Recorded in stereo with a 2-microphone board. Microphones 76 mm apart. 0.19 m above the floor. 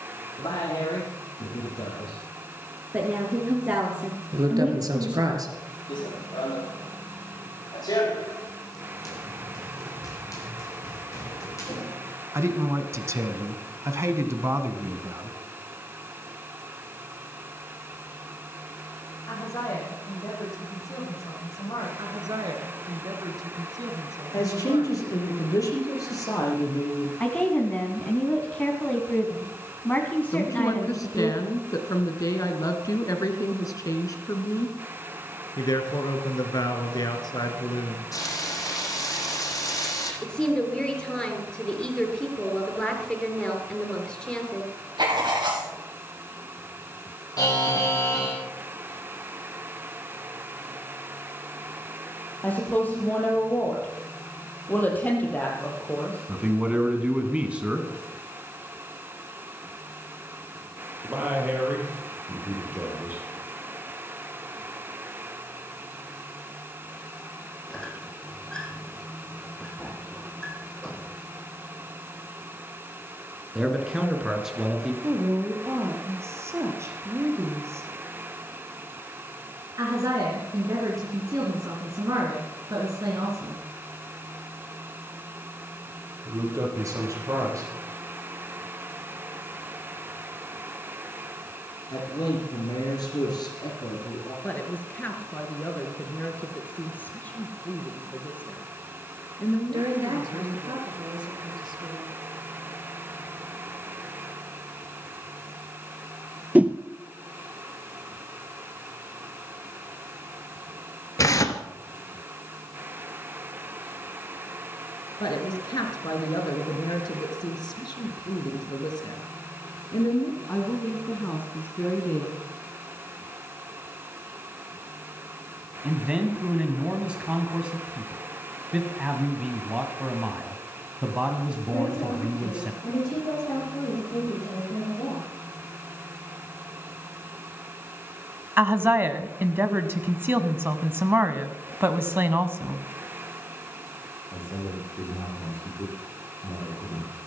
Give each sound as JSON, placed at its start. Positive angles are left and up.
{"t": 0.4, "sound": "a man speaking", "side_deg": 80, "distance_m": 7.5}
{"t": 2.9, "sound": "a woman speaking", "side_deg": -30, "distance_m": 3.0}
{"t": 4.3, "sound": "a man speaking", "side_deg": -55, "distance_m": 3.0}
{"t": 5.9, "sound": "running footsteps", "side_deg": 80, "distance_m": 3.5}
{"t": 12.3, "sound": "a man speaking", "side_deg": -35, "distance_m": 1.8}
{"t": 19.3, "sound": "a woman speaking", "side_deg": 50, "distance_m": 8.5}
{"t": 22.0, "sound": "a woman speaking", "side_deg": -60, "distance_m": 3.0}
{"t": 24.3, "sound": "a man speaking", "side_deg": 50, "distance_m": 5.5}
{"t": 27.2, "sound": "a woman speaking", "side_deg": 20, "distance_m": 1.9}
{"t": 30.3, "sound": "a woman speaking", "side_deg": 50, "distance_m": 2.5}
{"t": 35.6, "sound": "a man speaking", "side_deg": 65, "distance_m": 2.5}
{"t": 38.1, "sound": "frying", "side_deg": 55, "distance_m": 4.5}
{"t": 40.2, "sound": "a woman speaking", "side_deg": 10, "distance_m": 3.5}
{"t": 45.0, "sound": "writing", "side_deg": -70, "distance_m": 5.5}
{"t": 47.4, "sound": "a buzzer", "side_deg": 50, "distance_m": 8.5}
{"t": 52.4, "sound": "a woman speaking", "side_deg": 25, "distance_m": 5.0}
{"t": 56.3, "sound": "a man speaking", "side_deg": -15, "distance_m": 2.0}
{"t": 61.0, "sound": "a man speaking", "side_deg": -25, "distance_m": 6.0}
{"t": 67.7, "sound": "a squeak", "side_deg": 10, "distance_m": 4.0}
{"t": 73.5, "sound": "a man speaking", "side_deg": -5, "distance_m": 3.0}
{"t": 75.0, "sound": "a woman speaking", "side_deg": -35, "distance_m": 3.5}
{"t": 79.8, "sound": "a woman speaking", "side_deg": -45, "distance_m": 3.0}
{"t": 86.2, "sound": "a man speaking", "side_deg": -45, "distance_m": 6.0}
{"t": 91.9, "sound": "a man speaking", "side_deg": 65, "distance_m": 3.5}
{"t": 94.4, "sound": "a woman speaking", "side_deg": 25, "distance_m": 3.0}
{"t": 99.7, "sound": "a woman speaking", "side_deg": -70, "distance_m": 3.0}
{"t": 106.5, "sound": "a whoosh", "side_deg": -20, "distance_m": 0.8}
{"t": 111.2, "sound": "tearing paper", "side_deg": 45, "distance_m": 1.2}
{"t": 115.2, "sound": "a woman speaking", "side_deg": 65, "distance_m": 3.0}
{"t": 120.5, "sound": "a woman speaking", "side_deg": 25, "distance_m": 2.0}
{"t": 125.8, "sound": "a man speaking", "side_deg": -15, "distance_m": 1.7}
{"t": 131.7, "sound": "a woman speaking", "side_deg": 45, "distance_m": 8.0}
{"t": 138.6, "sound": "a woman speaking", "side_deg": -30, "distance_m": 1.0}
{"t": 144.3, "sound": "a man speaking", "side_deg": 25, "distance_m": 5.5}